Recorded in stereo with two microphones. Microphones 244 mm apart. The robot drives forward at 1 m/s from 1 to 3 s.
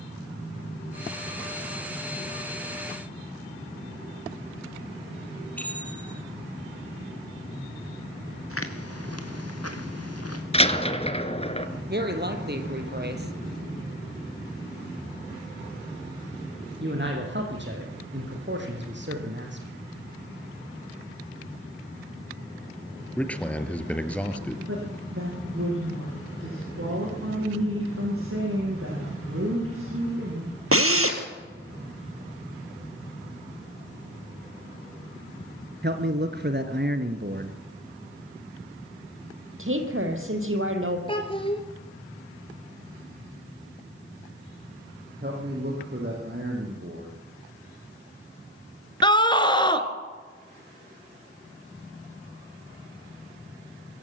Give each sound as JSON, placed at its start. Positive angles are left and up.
{"t": 5.6, "sound": "a bell", "side_deg": 5, "distance_m": 3.5}
{"t": 8.5, "sound": "footsteps", "side_deg": 65, "distance_m": 2.5}
{"t": 10.5, "sound": "a door slam", "side_deg": 25, "distance_m": 1.3}
{"t": 11.9, "sound": "a woman speaking", "side_deg": -45, "distance_m": 3.0}
{"t": 16.8, "sound": "a man speaking", "side_deg": -50, "distance_m": 5.0}
{"t": 23.2, "sound": "a man speaking", "side_deg": 5, "distance_m": 1.9}
{"t": 24.7, "sound": "a woman speaking", "side_deg": -65, "distance_m": 8.0}
{"t": 30.7, "sound": "a drill", "side_deg": -65, "distance_m": 2.5}
{"t": 35.8, "sound": "a man speaking", "side_deg": -45, "distance_m": 1.5}
{"t": 39.6, "sound": "a woman speaking", "side_deg": -60, "distance_m": 4.0}
{"t": 41.1, "sound": "a child speaking", "side_deg": 20, "distance_m": 1.7}
{"t": 45.2, "sound": "a man speaking", "side_deg": -45, "distance_m": 4.5}
{"t": 49.0, "sound": "a scream", "side_deg": 20, "distance_m": 1.6}